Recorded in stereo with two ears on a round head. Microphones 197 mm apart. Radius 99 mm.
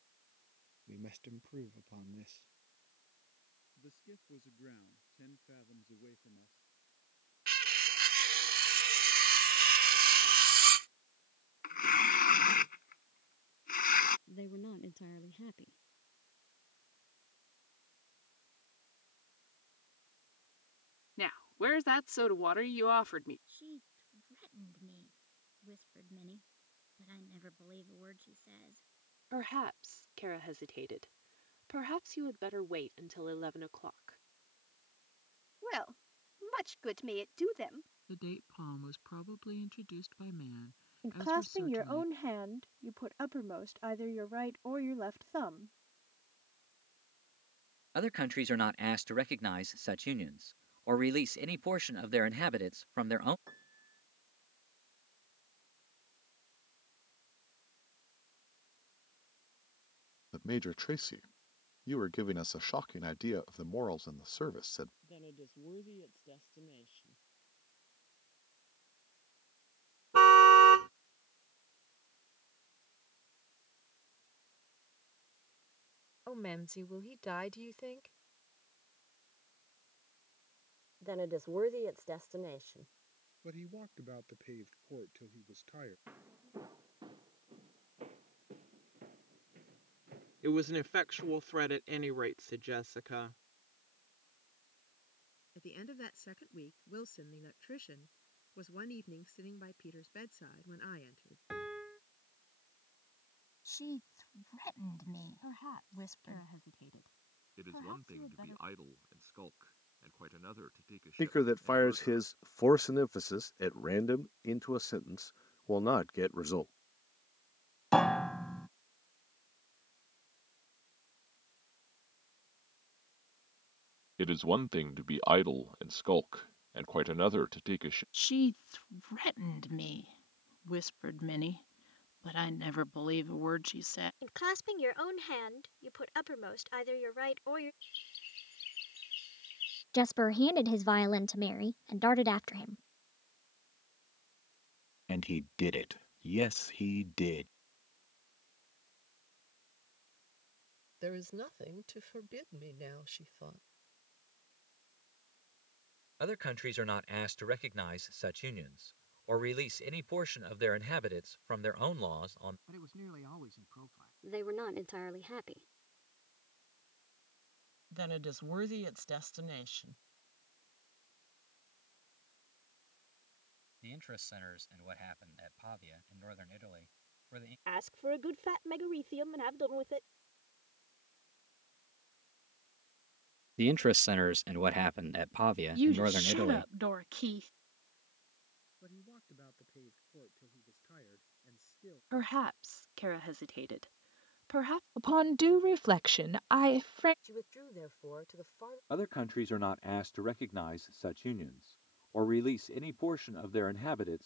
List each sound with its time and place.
0.9 s a man speaking: 45° right (ahead or behind)
3.8 s a man speaking: 60° left (ahead or behind)
7.5 s cutlery clinking: 45° right (ahead or behind)
11.6 s tearing paper: 40° left (ahead or behind)
14.3 s a woman speaking: 55° left (ahead or behind)
21.2 s a woman speaking: 60° left (ahead or behind)
23.5 s a woman speaking: 10° right (ahead or behind)
29.3 s a woman speaking: 40° right (ahead or behind)
35.6 s a woman speaking: centre (ahead or behind)
38.1 s a woman speaking: 80° left
41.0 s a woman speaking: 15° right (ahead or behind)
48.0 s a man speaking: 45° right (ahead or behind)
53.5 s a piano: 15° right (ahead or behind)
60.3 s a man speaking: 20° left (ahead or behind)
65.0 s a woman speaking: 25° left (ahead or behind)
70.1 s a car horn: 80° right
76.3 s a woman speaking: 5° left (ahead or behind)
81.0 s a woman speaking: 15° right (ahead or behind)
83.4 s a man speaking: 30° right (ahead or behind)
86.1 s footsteps: 10° right (ahead or behind); by 91.4 s 50° right (ahead or behind)
90.4 s a woman speaking: 50° right (ahead or behind)
95.5 s a woman speaking: 40° left (ahead or behind)
101.5 s a piano: 5° right (ahead or behind)
103.7 s a woman speaking: 15° left (ahead or behind)
105.4 s a woman speaking: 70° left (ahead or behind)
107.6 s a man speaking: 10° right (ahead or behind)
111.2 s a man speaking: 15° left (ahead or behind)
117.9 s a piano: 5° left (ahead or behind)
124.2 s a man speaking: 20° right (ahead or behind)
128.1 s a woman speaking: 65° left (ahead or behind)
134.2 s a woman speaking: 65° left (ahead or behind)
137.8 s a bird: 85° left
139.9 s a woman speaking: 15° left (ahead or behind)
145.1 s a man speaking: 30° left (ahead or behind)
151.0 s a woman speaking: 40° right (ahead or behind)
156.2 s a man speaking: 50° right (ahead or behind)
162.7 s a man speaking: 85° right
164.2 s a woman speaking: 5° right (ahead or behind)
167.9 s a woman speaking: 80° right
173.8 s a man speaking: 45° right (ahead or behind)
177.7 s a woman speaking: 35° right (ahead or behind)
183.6 s a man speaking: 35° right (ahead or behind)
185.8 s a woman speaking: 55° right (ahead or behind)
188.8 s a man speaking: 15° left (ahead or behind)
192.1 s a woman speaking: 60° right (ahead or behind)
195.0 s a woman speaking: 20° right (ahead or behind)
197.2 s a woman speaking: 15° left (ahead or behind)
198.9 s a man speaking: 25° left (ahead or behind)